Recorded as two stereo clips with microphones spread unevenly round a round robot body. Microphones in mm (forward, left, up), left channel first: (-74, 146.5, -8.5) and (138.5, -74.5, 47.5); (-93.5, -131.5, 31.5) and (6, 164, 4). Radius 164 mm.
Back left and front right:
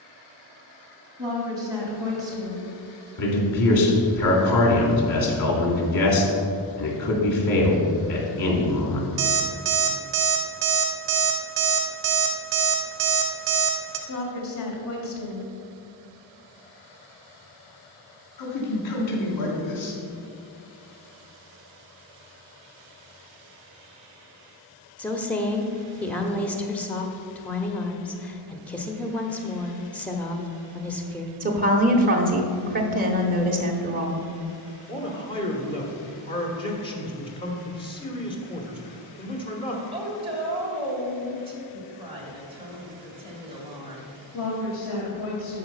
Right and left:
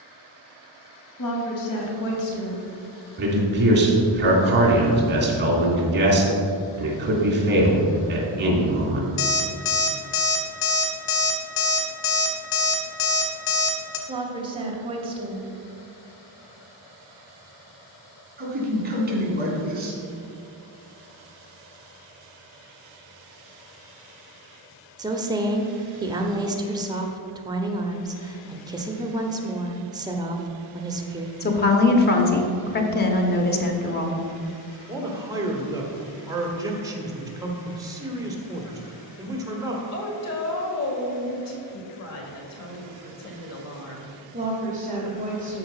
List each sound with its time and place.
1.2 s a woman speaking: 130° right, 2.5 m
3.2 s a man speaking: 125° left, 3 m
9.2 s an alarm clock: 80° right, 1.4 m
14.1 s a woman speaking: 140° left, 2 m
18.4 s a man speaking: 130° left, 3.5 m
25.0 s a woman speaking: 100° left, 0.8 m
31.4 s a woman speaking: 95° right, 0.9 m
34.9 s a man speaking: 125° left, 1.5 m
39.9 s a woman speaking: 125° right, 2 m
44.3 s a woman speaking: 125° left, 1.7 m